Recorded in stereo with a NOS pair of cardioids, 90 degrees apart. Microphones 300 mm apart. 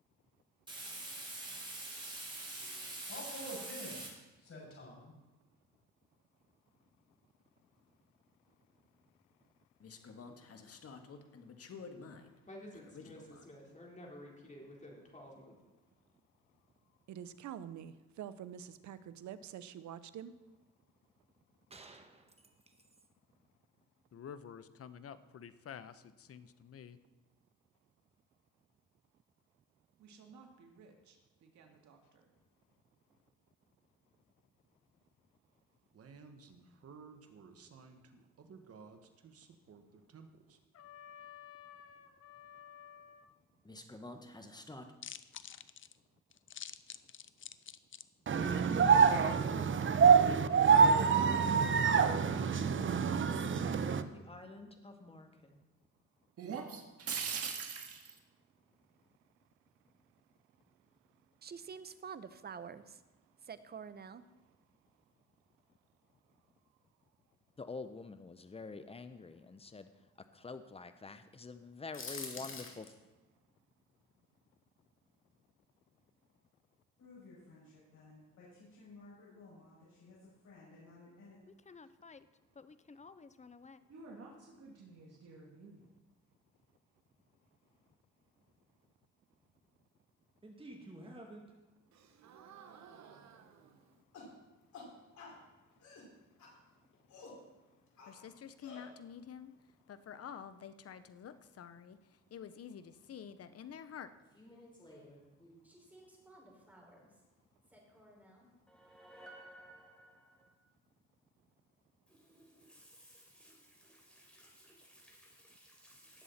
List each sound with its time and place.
0.7 s frying: 15° right, 4 m
3.1 s a man speaking: 45° left, 7.5 m
9.8 s a man speaking: 50° left, 1.7 m
12.5 s a woman speaking: 25° left, 4 m
17.1 s a woman speaking: 70° right, 0.8 m
21.7 s a gunshot: 20° right, 1.1 m
24.1 s a man speaking: 55° left, 0.8 m
30.0 s a woman speaking: 70° right, 2 m
35.9 s a man speaking: 50° right, 1.7 m
40.7 s a trumpet: 50° left, 0.8 m
43.6 s a man speaking: 15° left, 1.3 m
45.0 s chewing: 45° left, 0.6 m
48.3 s a scream: 40° right, 1.0 m
54.1 s a woman speaking: 20° left, 1.8 m
56.4 s breaking glass: 55° right, 1.6 m
61.4 s a woman speaking: 35° right, 0.8 m
67.6 s a man speaking: 20° left, 0.6 m
71.9 s a crack: 40° left, 2.5 m
77.0 s a woman speaking: 65° left, 6.5 m
81.5 s a woman speaking: 25° left, 0.7 m
83.9 s a woman speaking: 55° right, 3 m
90.4 s a man speaking: 20° right, 2 m
91.9 s a gasp: 65° right, 1.3 m
94.1 s a shout: 70° left, 5 m
98.1 s a woman speaking: 50° left, 0.9 m
104.2 s a woman speaking: 15° left, 4 m
105.6 s a woman speaking: 5° right, 5.5 m
108.7 s a whoosh: 5° left, 2 m
112.1 s a running tap: 5° left, 3.5 m